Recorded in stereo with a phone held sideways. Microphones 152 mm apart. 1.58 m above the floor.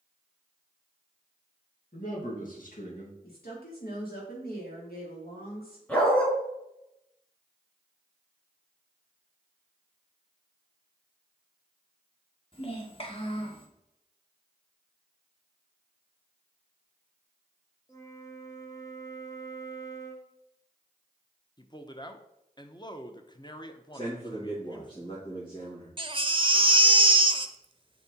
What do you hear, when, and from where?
1.9 s a man speaking: 65° left (ahead or behind), 3 m
3.2 s a woman speaking: 85° left, 3.5 m
5.9 s a dog barking: 10° left (ahead or behind), 4 m
12.5 s a child speaking: 40° left (ahead or behind), 2.5 m
17.9 s a flute: 20° left (ahead or behind), 1.4 m
21.6 s a man speaking: 30° left (ahead or behind), 1.0 m
23.9 s a man speaking: 35° left (ahead or behind), 3.5 m
26.0 s a baby crying: 35° right (ahead or behind), 0.6 m